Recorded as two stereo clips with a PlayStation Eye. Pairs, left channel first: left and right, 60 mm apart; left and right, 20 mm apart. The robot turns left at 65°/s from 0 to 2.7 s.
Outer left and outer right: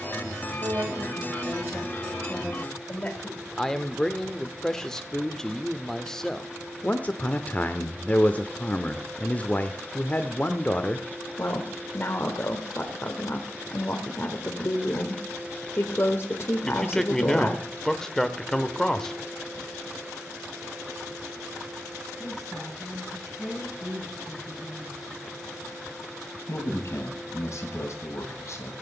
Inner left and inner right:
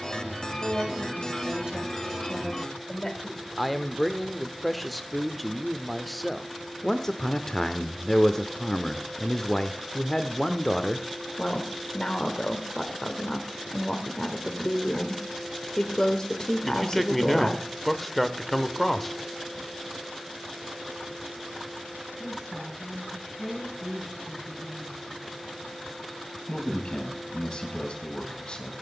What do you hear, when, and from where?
0.6 s a woman speaking: 60° right (ahead or behind), 2.5 m; by 3.5 s 30° left (ahead or behind), 2.5 m
3.6 s a man speaking: 10° left (ahead or behind), 0.9 m
6.8 s a man speaking: 25° left (ahead or behind), 0.8 m
11.4 s a woman speaking: 40° left (ahead or behind), 1.4 m
16.6 s a man speaking: 10° left (ahead or behind), 1.1 m
22.2 s a woman speaking: 10° right (ahead or behind), 4.5 m
26.5 s a man speaking: 50° left (ahead or behind), 2.5 m